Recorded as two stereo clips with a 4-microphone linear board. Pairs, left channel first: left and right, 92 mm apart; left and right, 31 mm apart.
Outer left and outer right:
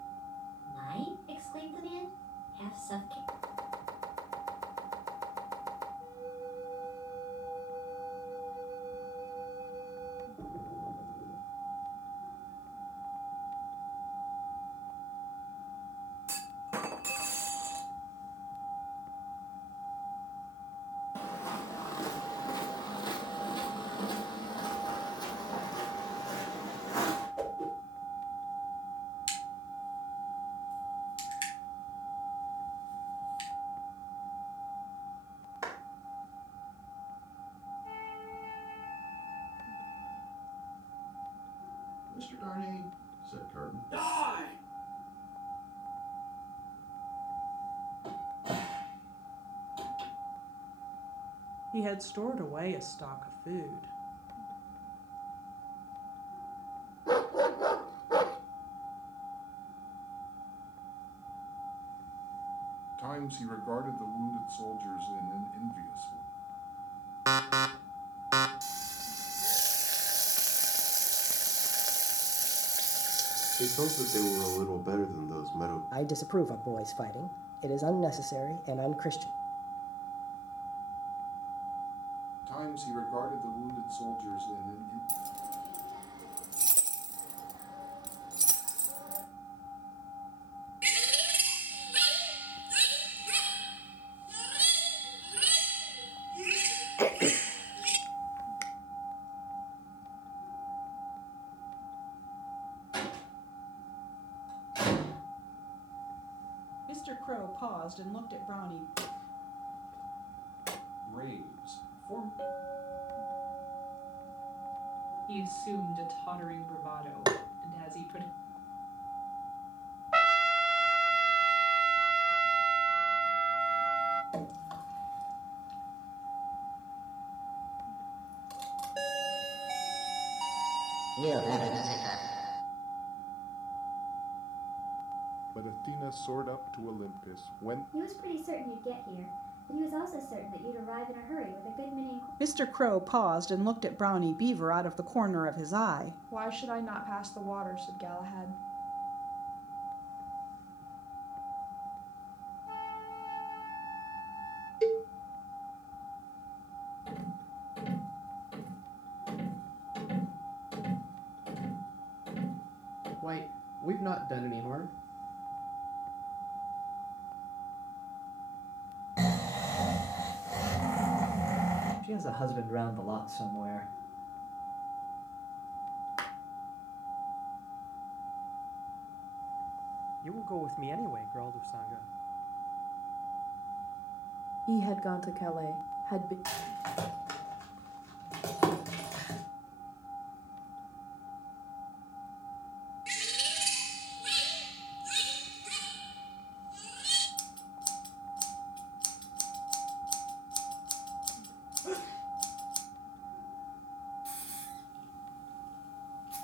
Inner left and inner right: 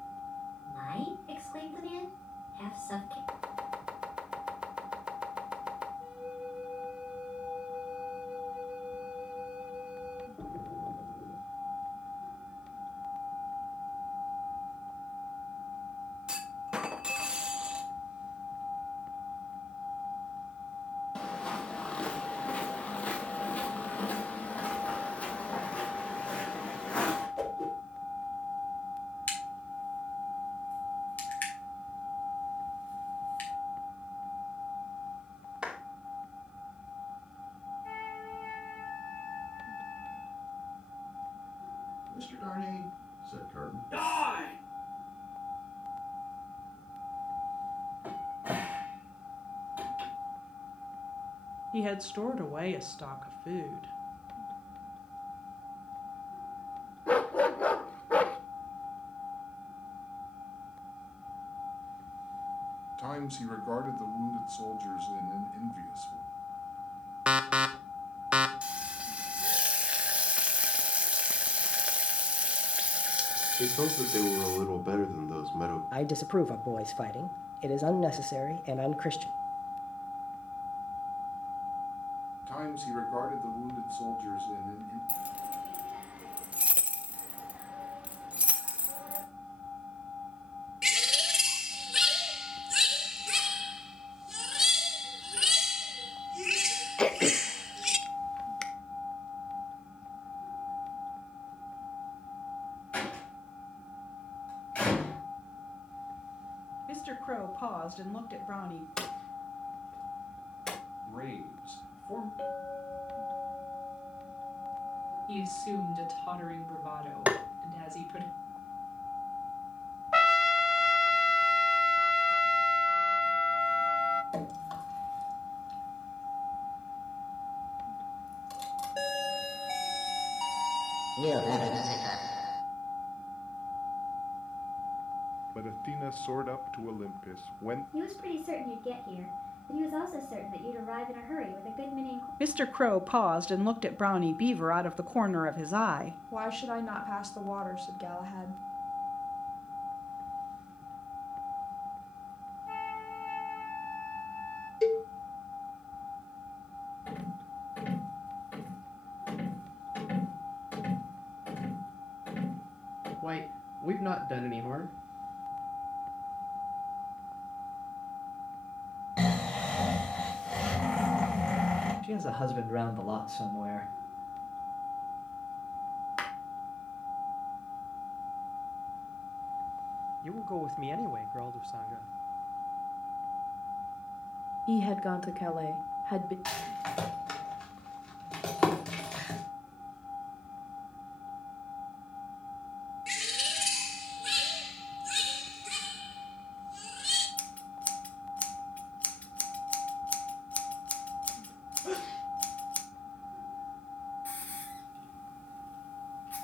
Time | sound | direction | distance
0.7 | a woman speaking | 70° left (ahead or behind) | 3.5 m
3.3 | chopping | 35° right (ahead or behind) | 1.2 m
6.0 | a flute | 40° right (ahead or behind) | 0.9 m
10.4 | a splash | 45° left (ahead or behind) | 0.9 m
16.3 | a clunk | 25° right (ahead or behind) | 0.9 m
21.1 | footsteps | 25° left (ahead or behind) | 2 m
27.4 | a whoosh | centre (ahead or behind) | 2 m
29.3 | a crack | 65° left (ahead or behind) | 2.5 m
35.6 | a clap | 35° right (ahead or behind) | 2 m
37.8 | a flute | 75° left (ahead or behind) | 6 m
42.1 | a man speaking | 10° left (ahead or behind) | 4 m
43.9 | a shout | 50° left (ahead or behind) | 2.5 m
48.0 | a cupboard door | 70° right (ahead or behind) | 2.0 m
51.7 | a woman speaking | 30° right (ahead or behind) | 1.0 m
57.1 | a dog barking | 50° left (ahead or behind) | 0.7 m
63.0 | a man speaking | 20° left (ahead or behind) | 1.8 m
67.3 | an alarm | 35° right (ahead or behind) | 0.7 m
68.6 | frying | 40° right (ahead or behind) | 1.0 m
73.6 | a man speaking | 35° right (ahead or behind) | 1.4 m
75.9 | a man speaking | 40° left (ahead or behind) | 0.7 m
82.5 | a man speaking | 70° left (ahead or behind) | 1.8 m
85.1 | keys jangling | 45° right (ahead or behind) | 0.9 m
90.8 | a bird | 15° right (ahead or behind) | 0.6 m
97.0 | throat clearing | 25° left (ahead or behind) | 0.7 m
102.9 | a door slam | 50° left (ahead or behind) | 4 m
106.9 | a woman speaking | 65° left (ahead or behind) | 1.7 m
109.0 | hammering | 25° left (ahead or behind) | 3 m
111.1 | a man speaking | 55° left (ahead or behind) | 2.5 m
112.4 | a clink | 40° left (ahead or behind) | 3 m
115.3 | a woman speaking | 15° left (ahead or behind) | 3 m
117.3 | tapping | 50° right (ahead or behind) | 0.9 m
120.1 | a trumpet | 5° right (ahead or behind) | 0.6 m
124.3 | dripping | 10° left (ahead or behind) | 2.5 m
129.0 | a doorbell | 5° right (ahead or behind) | 0.5 m
135.6 | a man speaking | 50° left (ahead or behind) | 0.7 m
137.9 | a woman speaking | 40° right (ahead or behind) | 1.8 m
142.4 | a woman speaking | 45° right (ahead or behind) | 0.6 m
146.3 | a woman speaking | 10° right (ahead or behind) | 1.7 m
152.7 | a flute | 50° left (ahead or behind) | 0.8 m
154.8 | a cowbell | 10° left (ahead or behind) | 0.8 m
157.1 | a rattle | 75° left (ahead or behind) | 5.5 m
163.2 | a man speaking | 40° right (ahead or behind) | 0.9 m
169.2 | snoring | 30° left (ahead or behind) | 2 m
172.0 | a man speaking | 30° left (ahead or behind) | 1.4 m
176.2 | a clap | 35° left (ahead or behind) | 1.7 m
180.2 | a man speaking | 25° right (ahead or behind) | 0.6 m
184.7 | a woman speaking | 35° left (ahead or behind) | 0.8 m
186.4 | a rattle | 30° left (ahead or behind) | 2 m
193.1 | a bird | centre (ahead or behind) | 1.4 m
197.4 | scissors | 55° left (ahead or behind) | 0.6 m
201.8 | a sneeze | 25° left (ahead or behind) | 0.9 m
204.2 | a hiss | 90° left | 2.0 m